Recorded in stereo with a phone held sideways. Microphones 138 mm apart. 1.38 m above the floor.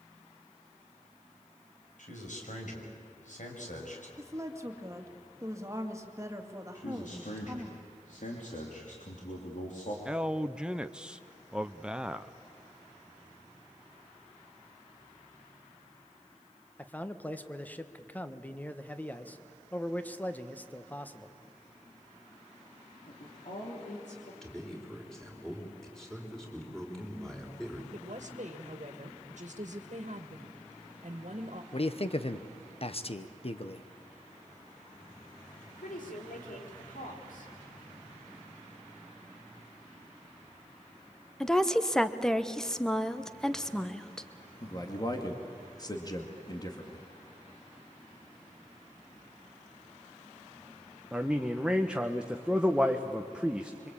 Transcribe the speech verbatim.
She's a stranger. Sam said she... His legs were good, though his arm is better for the hose. She's a stranger. Sam said she's come to look at old salt. Elginus of Bath. I found a place where the ship could come and be near the heavy ice, over which sledging is still possible. All its... Today, for example, its surface was broken by a very... It was made, however, just as if they had been. And one of all... What do you think of him? Asked he eagerly. Pretty soon they came to the Hawks. And as he sat there, he smiled and smiled. I'm glad you like it, said Jim indifferently. Armenian rain charm is to throw the wife of a priest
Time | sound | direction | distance
2.0 | a man speaking | 70° left (ahead or behind) | 6 m
4.2 | a woman speaking | 20° right (ahead or behind) | 2.5 m
6.8 | a man speaking | 65° left (ahead or behind) | 3 m
10.1 | a man speaking | 5° right (ahead or behind) | 0.7 m
16.8 | a man speaking | 10° left (ahead or behind) | 1.3 m
23.1 | a woman speaking | 60° left (ahead or behind) | 3 m
24.4 | a man speaking | 5° left (ahead or behind) | 5 m
27.9 | a woman speaking | 60° right (ahead or behind) | 1.9 m
31.7 | a man speaking | 45° left (ahead or behind) | 1.1 m
35.8 | a woman speaking | 90° left | 4 m
41.4 | a woman speaking | 5° left (ahead or behind) | 1.1 m
44.6 | a man speaking | 30° left (ahead or behind) | 2 m
51.1 | a man speaking | 5° right (ahead or behind) | 1.1 m